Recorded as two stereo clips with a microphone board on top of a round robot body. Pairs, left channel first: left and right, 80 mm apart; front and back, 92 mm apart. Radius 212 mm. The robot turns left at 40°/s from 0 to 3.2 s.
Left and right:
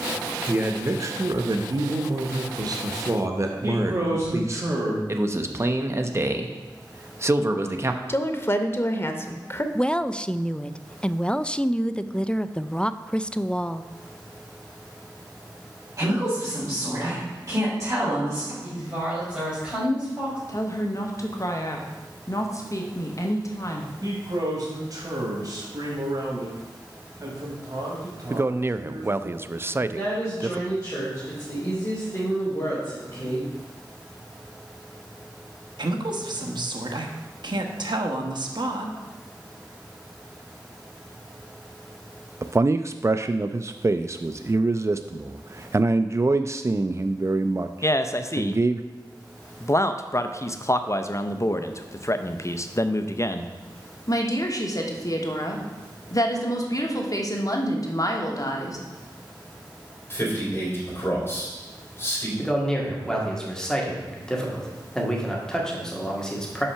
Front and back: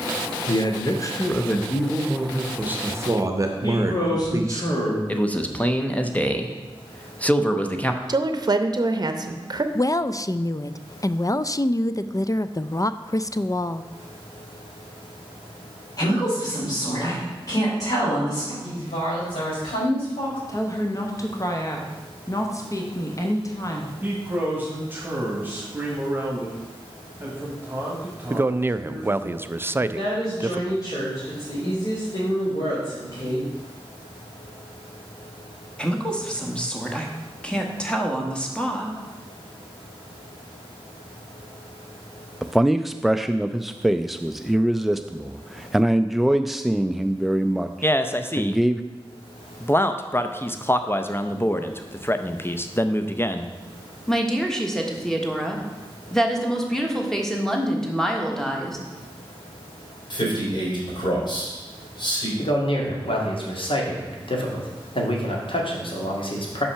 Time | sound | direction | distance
0.5 | a man speaking | 25° right | 0.9 m
3.6 | a man speaking | 40° right | 1.5 m
5.1 | a man speaking | 65° right | 1.0 m
8.1 | a woman speaking | 145° left | 0.8 m
9.8 | a woman speaking | 20° left | 0.5 m
16.0 | a woman speaking | 45° right | 3.5 m
18.6 | a woman speaking | 15° right | 4.5 m
20.5 | a woman speaking | 50° left | 1.1 m
24.0 | a man speaking | 115° right | 1.8 m
28.3 | a man speaking | 130° right | 0.5 m
29.8 | a woman speaking | 35° left | 3 m
35.8 | a woman speaking | 80° right | 1.4 m
42.4 | a man speaking | 95° right | 0.5 m
47.8 | a man speaking | 55° left | 0.7 m
54.1 | a woman speaking | 85° left | 1.5 m
60.1 | a man speaking | 30° left | 4 m
62.4 | a man speaking | 10° left | 1.9 m